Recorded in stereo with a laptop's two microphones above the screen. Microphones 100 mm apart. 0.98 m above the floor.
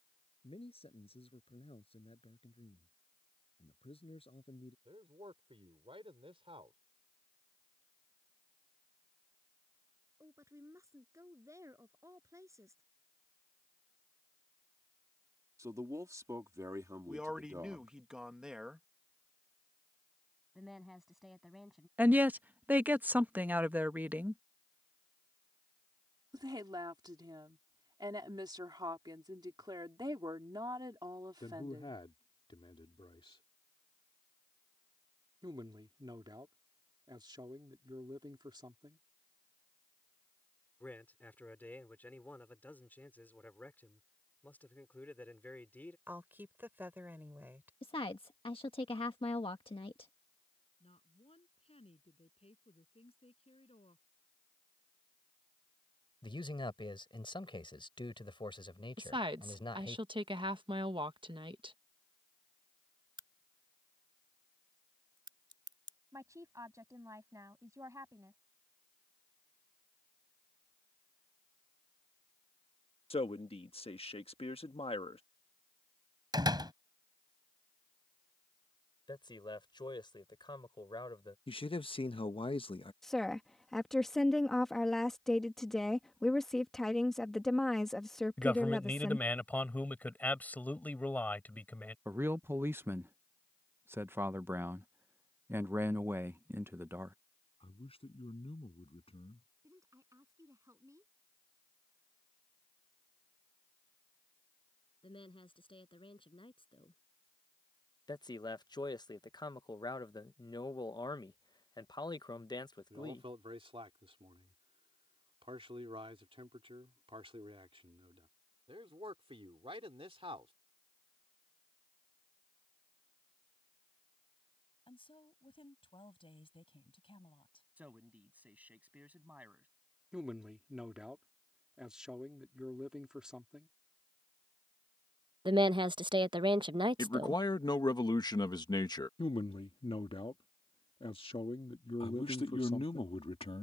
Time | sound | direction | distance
0.4 | a man speaking | 75° left (ahead or behind) | ?
4.8 | a man speaking | 70° right (ahead or behind) | ?
10.2 | a woman speaking | 30° right (ahead or behind) | ?
15.6 | a man speaking | 35° right (ahead or behind) | ?
17.1 | a man speaking | 10° right (ahead or behind) | ?
20.6 | a woman speaking | centre (ahead or behind) | ?
22.0 | a woman speaking | 15° right (ahead or behind) | ?
26.3 | a woman speaking | 45° right (ahead or behind) | ?
31.4 | a man speaking | 65° left (ahead or behind) | ?
35.4 | a man speaking | 45° right (ahead or behind) | ?
40.8 | a man speaking | 15° left (ahead or behind) | ?
46.1 | a woman speaking | 20° right (ahead or behind) | ?
47.8 | a woman speaking | 65° left (ahead or behind) | ?
50.8 | a woman speaking | 85° left | ?
56.2 | a man speaking | 55° left (ahead or behind) | ?
59.0 | a woman speaking | 55° right (ahead or behind) | ?
63.2 | a crack | 50° right (ahead or behind) | ?
66.1 | a woman speaking | 30° right (ahead or behind) | ?
73.1 | a man speaking | 75° left (ahead or behind) | ?
76.3 | a door slam | 45° right (ahead or behind) | ?
79.1 | a man speaking | 50° left (ahead or behind) | ?
81.5 | a man speaking | 65° left (ahead or behind) | ?
83.0 | a woman speaking | 5° left (ahead or behind) | ?
88.4 | a man speaking | 15° left (ahead or behind) | ?
92.0 | a man speaking | 25° right (ahead or behind) | ?
97.6 | a man speaking | 75° left (ahead or behind) | ?
99.6 | a woman speaking | 30° right (ahead or behind) | ?
105.0 | a woman speaking | 60° left (ahead or behind) | ?
108.1 | a man speaking | 45° left (ahead or behind) | ?
112.9 | a man speaking | 70° right (ahead or behind) | ?
118.7 | a man speaking | 70° right (ahead or behind) | ?
124.9 | a woman speaking | 65° left (ahead or behind) | ?
127.8 | a man speaking | 15° right (ahead or behind) | ?
130.1 | a man speaking | 10° right (ahead or behind) | ?
135.4 | a woman speaking | 55° right (ahead or behind) | ?
137.0 | a man speaking | 45° left (ahead or behind) | ?
139.2 | a man speaking | 65° left (ahead or behind) | ?
142.0 | a man speaking | 75° left (ahead or behind) | ?